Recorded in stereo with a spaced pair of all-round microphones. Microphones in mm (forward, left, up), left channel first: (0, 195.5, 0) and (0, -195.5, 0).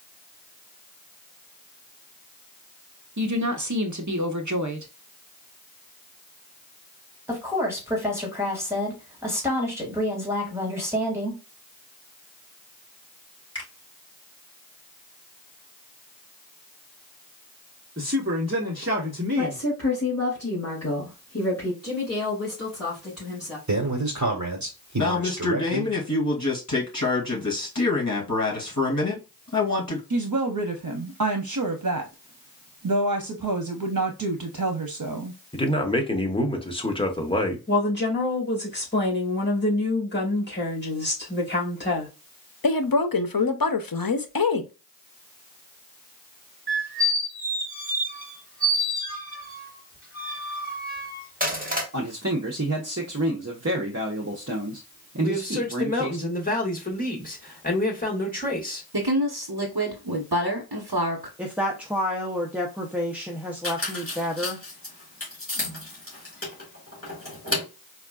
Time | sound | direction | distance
3.2 | a woman speaking | 50° right (ahead or behind) | 0.8 m
7.3 | a woman speaking | 5° right (ahead or behind) | 1.9 m
13.6 | a finger snap | 15° left (ahead or behind) | 3 m
18.0 | a woman speaking | 35° right (ahead or behind) | 1.2 m
19.4 | a woman speaking | 45° left (ahead or behind) | 2.5 m
21.8 | a woman speaking | 40° left (ahead or behind) | 3 m
23.7 | a man speaking | 50° right (ahead or behind) | 1.2 m
25.0 | a man speaking | 45° left (ahead or behind) | 2.5 m
30.1 | a woman speaking | 65° right (ahead or behind) | 0.6 m
35.5 | a man speaking | 15° left (ahead or behind) | 0.9 m
37.7 | a woman speaking | 30° left (ahead or behind) | 2 m
42.6 | a woman speaking | 65° left (ahead or behind) | 0.6 m
46.7 | a squeak | 20° right (ahead or behind) | 1.1 m
51.9 | a man speaking | 40° right (ahead or behind) | 0.7 m
55.2 | a man speaking | 25° left (ahead or behind) | 1.6 m
58.9 | a woman speaking | 80° right | 1.1 m
61.4 | a woman speaking | 5° right (ahead or behind) | 0.5 m
63.6 | a squeak | 35° left (ahead or behind) | 2 m